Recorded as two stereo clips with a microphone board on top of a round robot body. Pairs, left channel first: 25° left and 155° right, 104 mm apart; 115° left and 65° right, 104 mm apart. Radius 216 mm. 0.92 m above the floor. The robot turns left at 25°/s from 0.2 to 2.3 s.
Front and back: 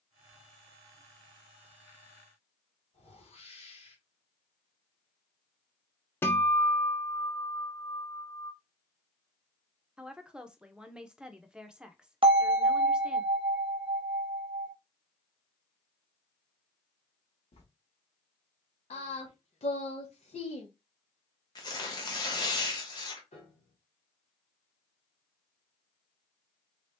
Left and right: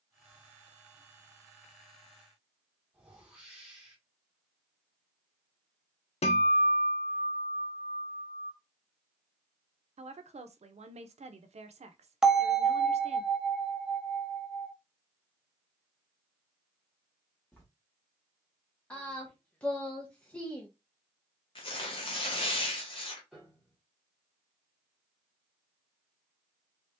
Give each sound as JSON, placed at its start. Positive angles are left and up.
{"t": 2.9, "sound": "a whoosh", "azimuth_deg": 10, "distance_m": 1.6}
{"t": 6.2, "sound": "a guitar", "azimuth_deg": 95, "distance_m": 0.6}
{"t": 10.0, "sound": "a woman speaking", "azimuth_deg": -75, "distance_m": 0.7}
{"t": 12.2, "sound": "a bell", "azimuth_deg": -150, "distance_m": 1.1}
{"t": 17.5, "sound": "writing", "azimuth_deg": 35, "distance_m": 1.8}
{"t": 18.9, "sound": "singing", "azimuth_deg": 35, "distance_m": 1.2}
{"t": 21.6, "sound": "tearing paper", "azimuth_deg": 75, "distance_m": 0.8}
{"t": 23.3, "sound": "a piano", "azimuth_deg": 20, "distance_m": 0.8}